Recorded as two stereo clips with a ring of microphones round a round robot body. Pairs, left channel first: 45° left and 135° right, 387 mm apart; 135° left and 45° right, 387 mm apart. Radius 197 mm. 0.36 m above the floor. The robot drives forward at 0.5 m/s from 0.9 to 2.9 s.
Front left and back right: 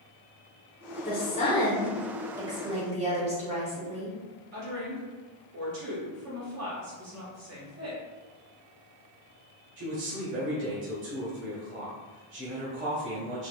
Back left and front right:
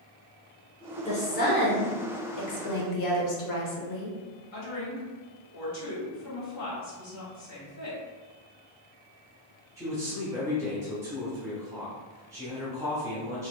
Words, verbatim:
The sun? Exclaimed the others derisively. A drink or two from a flask was not the same thing. She would sleep every day till two or three o'clock. She had her coffee and lunch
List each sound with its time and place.
1.1 s a woman speaking: 75° left, 0.9 m; by 4.2 s 155° left, 1.2 m
4.5 s a woman speaking: straight behind, 1.7 m
9.8 s a man speaking: 120° right, 1.1 m